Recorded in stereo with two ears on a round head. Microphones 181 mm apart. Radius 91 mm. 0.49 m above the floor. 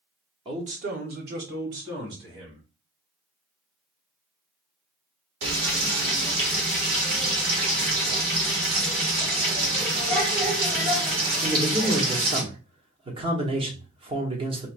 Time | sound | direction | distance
0.5 | a man speaking | 25° right (ahead or behind) | 0.9 m
5.4 | frying | 50° right (ahead or behind) | 1.6 m
11.4 | a man speaking | 25° right (ahead or behind) | 1.0 m